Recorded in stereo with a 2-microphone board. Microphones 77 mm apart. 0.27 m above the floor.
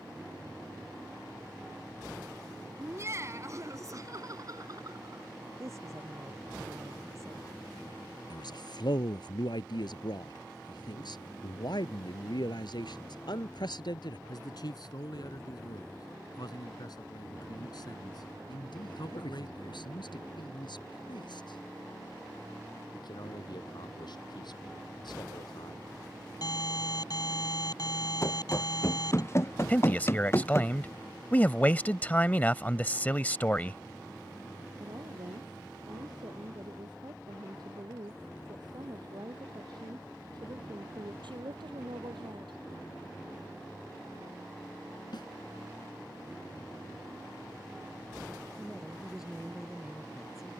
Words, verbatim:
Nie! This was a There's a flow of new ideas abroad, he thinks, widening realizations, unprecedented. As the chief slowly uttered these words, pausing impressively between each sentence, indeed, everything here seems to be misplaced. It can only be accomplished peacefully, step at a time. Pentheus here exclaimed, "We have wasted time enough on this silly story."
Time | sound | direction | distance
2.8 | laughter | 35° right (ahead or behind) | ?
5.6 | a woman speaking | 35° right (ahead or behind) | ?
8.3 | a man speaking | 70° left (ahead or behind) | ?
14.3 | a man speaking | 65° left (ahead or behind) | ?
18.5 | a man speaking | 75° left (ahead or behind) | ?
22.9 | a man speaking | 65° left (ahead or behind) | ?
26.4 | an alarm | 55° left (ahead or behind) | ?
28.2 | running footsteps | 40° left (ahead or behind) | ?
29.7 | a man speaking | 20° left (ahead or behind) | ?
34.8 | a woman speaking | 60° right (ahead or behind) | ?
41.2 | a woman speaking | 80° right | ?
45.1 | a snare drum | 75° left (ahead or behind) | ?
48.6 | a woman speaking | 5° right (ahead or behind) | ?